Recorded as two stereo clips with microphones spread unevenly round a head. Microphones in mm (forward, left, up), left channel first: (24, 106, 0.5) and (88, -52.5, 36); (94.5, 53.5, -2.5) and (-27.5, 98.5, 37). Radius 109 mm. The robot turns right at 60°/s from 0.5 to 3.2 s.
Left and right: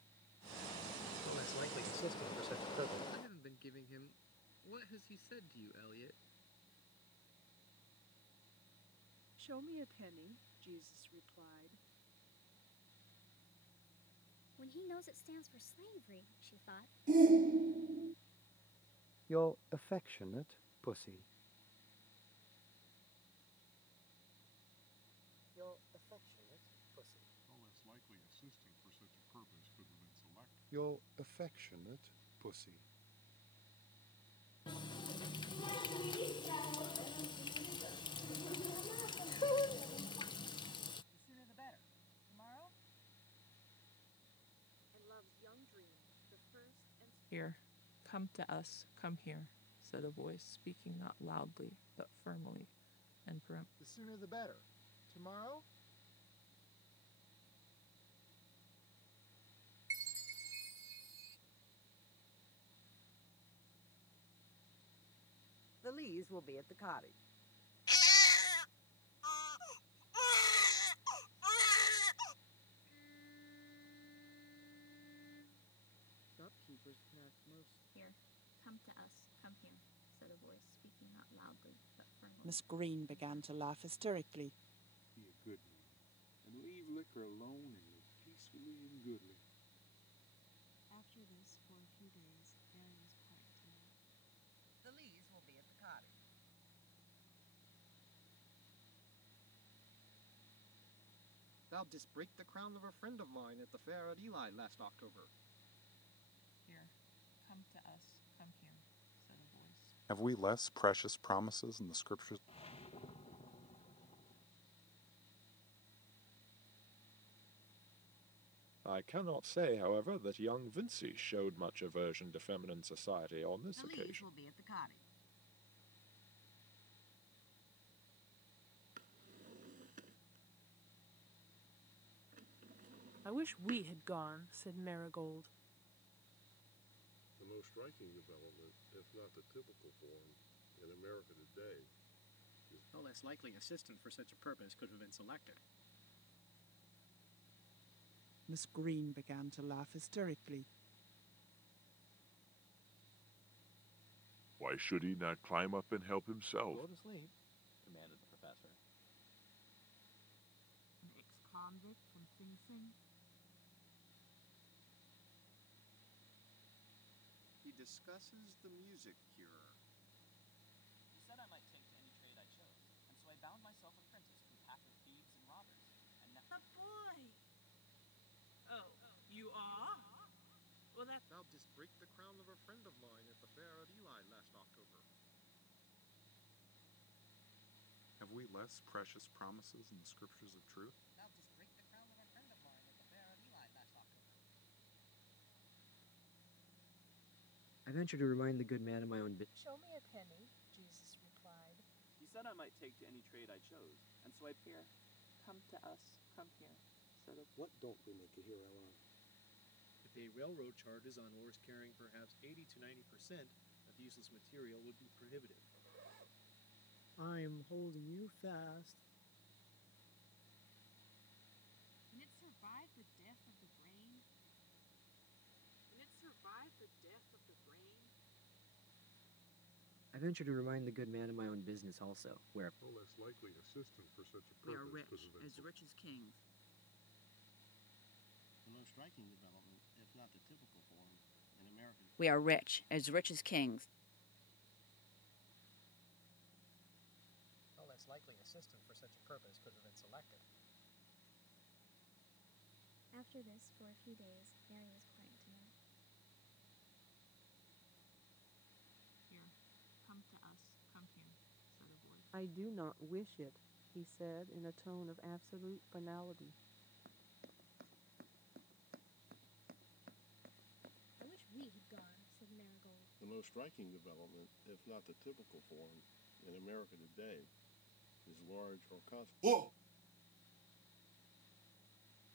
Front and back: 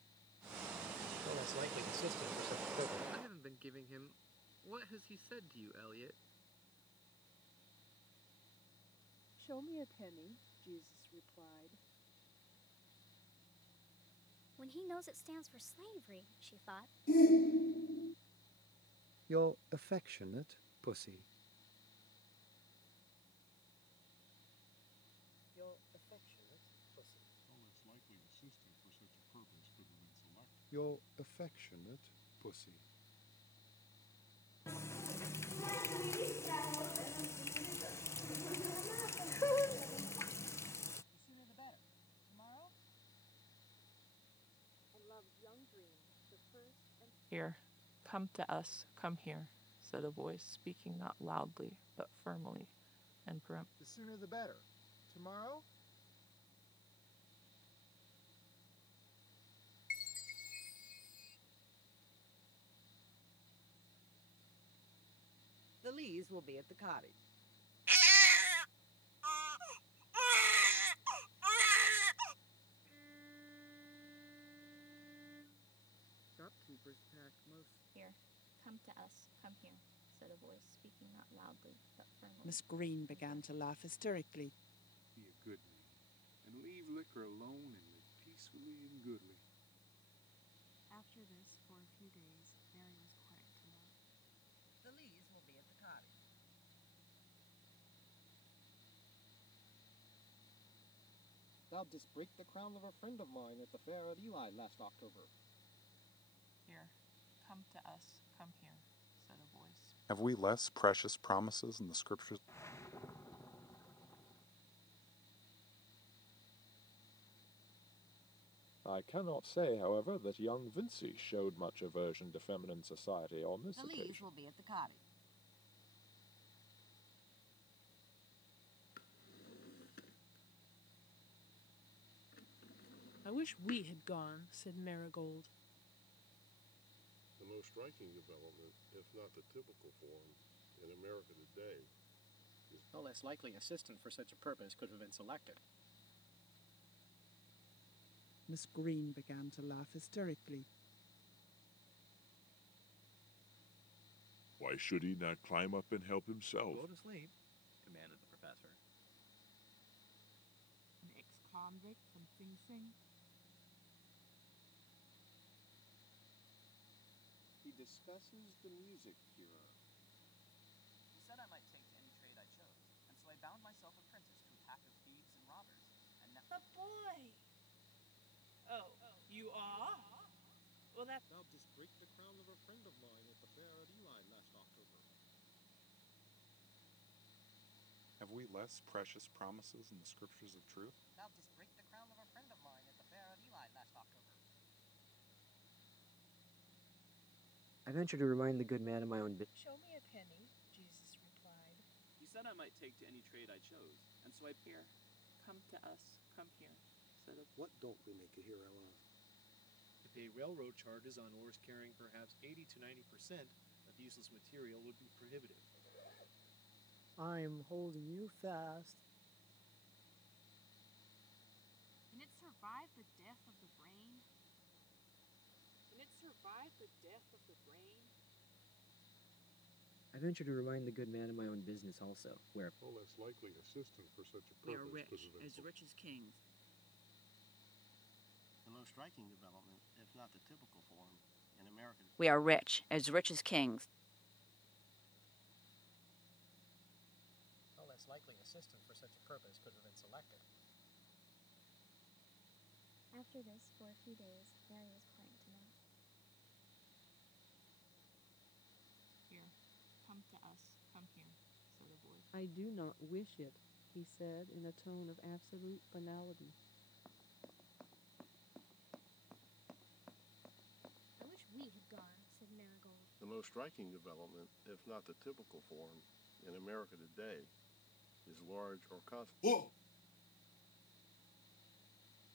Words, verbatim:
One that's likely consistent for such a purpose. I haven't been giving him... What has he said to you, Elliot? Show me a penny, Jesus replied. When he knows it stands for slavery, she thought. You're affectionate, pussy. You're affectionate, pussy. Well, that's likely assistant for such a purpose could have been selected. You're affectionate, pussy. The sooner the better. Tomorrow? In Love's young dream, the first and... Here, come to us, come here, said a voice, speaking not loudly, but firmly and peremptorily. The sooner the better. Tomorrow? The Lees will be at the cottage. Shopkeepers pack most. Here, come to us, come here, said a voice, speaking not loudly, but firmly. Miss Green began to laugh hysterically. Be a good man, and leave liquor alone and live peacefully and goodly. After this, for a few days, Mary was quiet to know. The Lees will be at the cottage. Thou didst break the crown of a friend of mine at the fair at Ely last October. Here, come to us, come here, said a voice. Have we less precious promises in the scriptures? I cannot say, however, that young Vincy showed much aversion to feminine society on this occasion. The Lees will be at the cottage. I wish we had gone, said Marigold. The most striking development, if not the typical form, in America today is... No less likely assistant for such a purpose could have been selected. Miss Green began to laugh hysterically. Why should he not climb up and help himself? Go to sleep, commanded the professor. An ex-convict from Sing Sing. He discusses the music cure. He said I might take to any trade I chose, and so I bound myself apprentice to a pack of thieves and robbers, and now... But boy! Oh, you are? Well, that... Thou didst break the crown of a friend of mine at the fair at Ely last October. Have we less precious promises in the scriptures of truth? Thou didst break the crown of a friend of mine at the fair at Ely last October. I venture to remind the good man of my own bit. Show me a penny, Jesus replied. You said I might take to any trade I chose, and so I... Here, come to us, come here. What don't we make a hero of? To pay railroad charges on ores carrying perhaps eighty to ninety percent of useless material would be prohibitive. I'm holding you fast. Can it survive the death of the brain? Can it survive the death of the brain? I venture to remind the good man of my own business also, where... Well, less likely assistant for such a purpose. We are rich, as rich as kings. The most striking development, if not the typical form, in America... We are rich, as rich as kings. No less likely assistant for such a purpose could have been selected. After this, for a few days, Mary was quiet to know. Here, come to us, come here, said a voice. I do not wish it, he said in a tone of absolute finality. We had gone, said Marigold. The most striking development, if not the typical form, in America today is large or cosmic. Whoa!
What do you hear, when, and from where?
1.2 s a man speaking: 130° left; by 3.0 s 120° right
3.1 s a man speaking: 75° left; by 6.2 s 80° left
9.4 s a woman speaking: 100° right
14.6 s a woman speaking: 75° left
17.1 s a shout: 35° right
19.3 s a man speaking: 165° right
25.6 s a man speaking: straight ahead
27.5 s a man speaking: 15° left
30.7 s a man speaking: 35° right
34.7 s a running tap: 65° left
41.1 s a woman speaking: 30° left
44.9 s a woman speaking: 100° right
47.3 s a woman speaking: 80° left
53.8 s a woman speaking: 45° left
59.9 s a chime: straight ahead
65.8 s a woman speaking: 165° right
67.9 s a baby crying: 175° right
72.8 s a violin: 85° left
76.4 s a woman speaking: 50° left
78.0 s a woman speaking: 145° left
82.4 s a woman speaking: 10° right
85.2 s a man speaking: 175° left
90.9 s a woman speaking: 60° left
94.8 s a woman speaking: 50° right
101.7 s a man speaking: 90° right
106.7 s a woman speaking: 75° left
110.1 s a man speaking: 45° left
112.5 s a whoosh: 55° left
118.8 s a man speaking: 95° right
123.8 s a woman speaking: 110° left
129.0 s a drawer: 30° right
133.2 s a woman speaking: 10° right
137.4 s a man speaking: 155° left
142.9 s a man speaking: 115° left
148.5 s a woman speaking: 55° right
154.6 s a man speaking: straight ahead
156.7 s a man speaking: straight behind
161.0 s a woman speaking: 140° left
167.6 s a man speaking: 90° right
171.1 s a man speaking: 45° left
176.5 s laughter: 140° left
181.3 s a man speaking: 15° left
188.2 s a man speaking: 145° left
191.2 s a man speaking: 75° left
197.9 s a man speaking: 95° left
199.6 s a woman speaking: straight ahead
202.2 s a man speaking: 165° right
204.7 s a woman speaking: 170° right
207.6 s a man speaking: straight behind
210.0 s a man speaking: 155° left
215.7 s a zipper: 70° right
217.2 s a man speaking: 115° left
222.1 s a woman speaking: 70° left
225.9 s a woman speaking: 130° left
230.1 s a man speaking: 60° right
232.8 s a man speaking: 135° left
234.6 s a woman speaking: 145° left
238.7 s a man speaking: 70° left
242.2 s a woman speaking: 70° left
247.8 s a man speaking: 40° left
253.1 s a woman speaking: 125° right
259.3 s a woman speaking: 130° left
262.3 s a woman speaking: 5° left
267.1 s running footsteps: 110° right; by 272.1 s 115° right
271.2 s a woman speaking: 170° left
273.2 s a man speaking: 65° left
279.4 s a shout: 30° right